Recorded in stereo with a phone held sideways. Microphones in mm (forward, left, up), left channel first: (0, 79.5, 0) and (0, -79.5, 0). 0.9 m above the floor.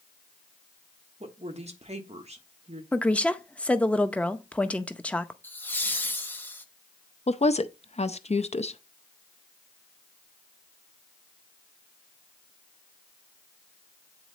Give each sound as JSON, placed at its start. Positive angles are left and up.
{"t": 1.2, "sound": "a woman speaking", "side_deg": -45, "distance_m": 1.3}
{"t": 2.9, "sound": "a woman speaking", "side_deg": 5, "distance_m": 0.6}
{"t": 5.4, "sound": "laughter", "side_deg": 15, "distance_m": 0.8}
{"t": 7.3, "sound": "a woman speaking", "side_deg": 45, "distance_m": 0.5}